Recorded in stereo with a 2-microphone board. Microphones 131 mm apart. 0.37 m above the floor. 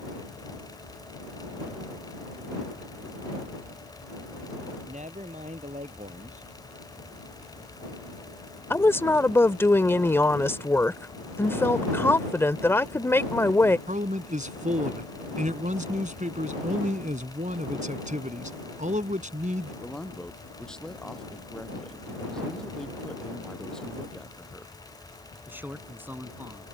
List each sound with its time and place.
4.9 s a man speaking: 65° right (ahead or behind)
8.7 s a woman speaking: 20° left (ahead or behind)
13.9 s a man speaking: 70° right (ahead or behind)
19.8 s a man speaking: 5° left (ahead or behind)
25.5 s a man speaking: 15° right (ahead or behind)